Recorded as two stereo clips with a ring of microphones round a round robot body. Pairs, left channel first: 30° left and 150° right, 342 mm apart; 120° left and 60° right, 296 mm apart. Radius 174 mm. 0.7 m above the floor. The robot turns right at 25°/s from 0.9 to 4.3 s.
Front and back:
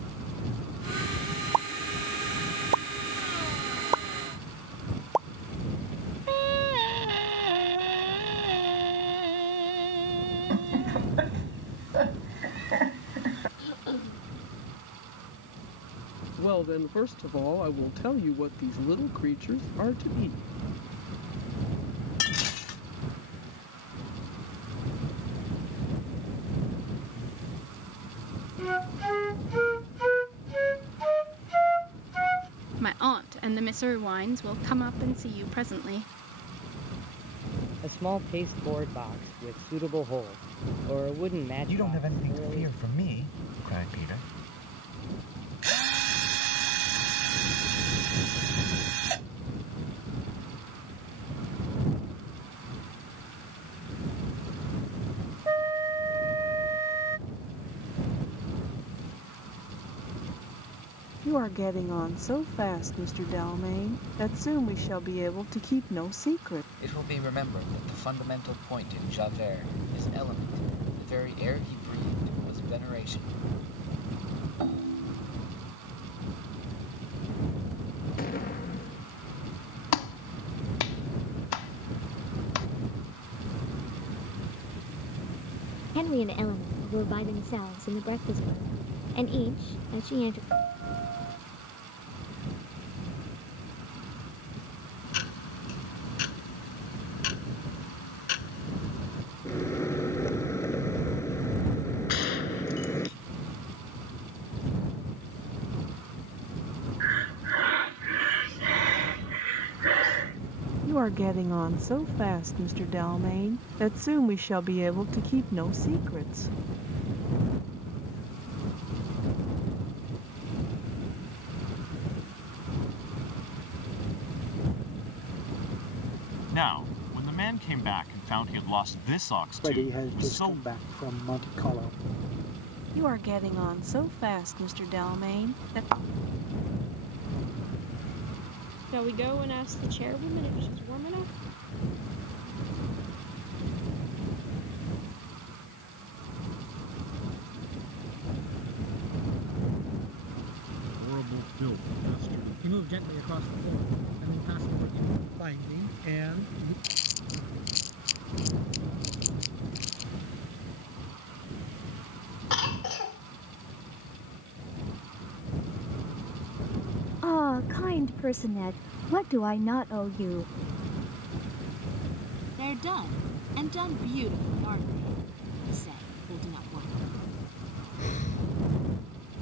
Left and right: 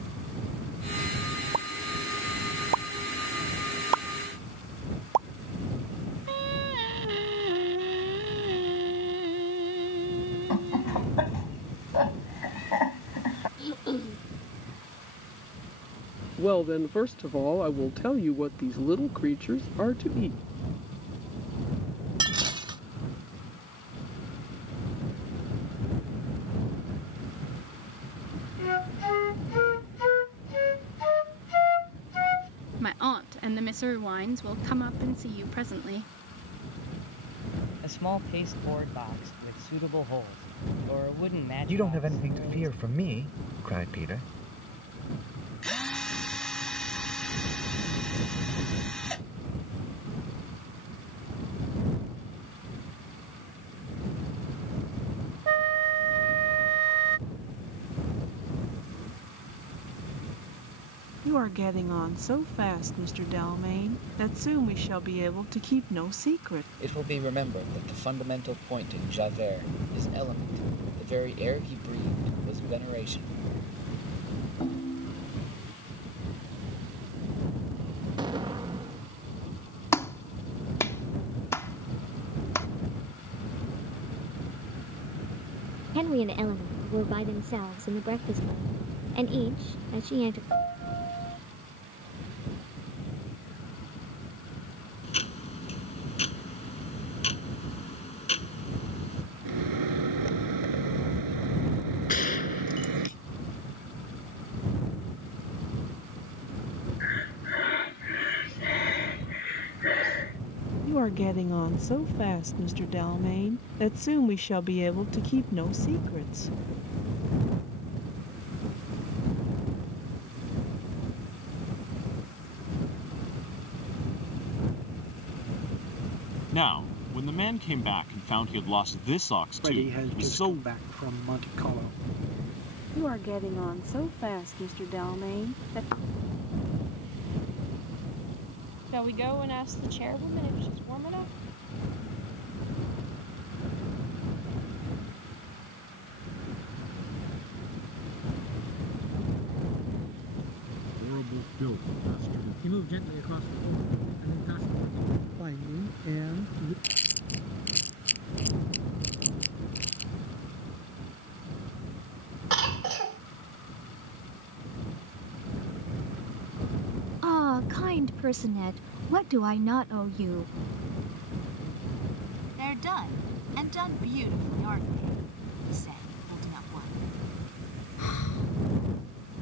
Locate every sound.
1.5 s a pop: 130° right; by 5.3 s 60° right
6.3 s singing: 120° right
10.5 s laughter: 150° left
13.6 s throat clearing: 45° left
16.4 s a woman speaking: 35° left
22.2 s dishes clattering: 15° left
28.6 s a flute: 120° left
32.8 s a woman speaking: 105° right
37.8 s a man speaking: 125° left
41.7 s a man speaking: 25° left
45.6 s a drill: 150° right
55.5 s a flute: 70° right
61.2 s a woman speaking: 50° right
66.8 s a man speaking: 5° left
74.6 s a ringtone: 165° right
78.2 s an explosion: straight ahead
79.9 s a clap: 40° left
86.0 s a woman speaking: 20° right
90.5 s a piano: 100° right
95.0 s ticking: 50° left
99.5 s a microwave: 50° right
102.1 s a gunshot: 55° left
107.0 s breathing: 175° left
110.9 s a woman speaking: 135° left
126.5 s a man speaking: 50° left
129.6 s a man speaking: 45° right
132.9 s a woman speaking: 155° right
135.9 s a thud: straight behind
138.9 s a woman speaking: 95° right
151.0 s a man speaking: 110° right
152.6 s a man speaking: 175° left
155.4 s a woman speaking: 140° right
156.8 s chewing: 35° left
162.5 s a cough: 20° right
167.2 s a woman speaking: 50° right
172.6 s a woman speaking: 75° right
178.0 s breathing: 100° left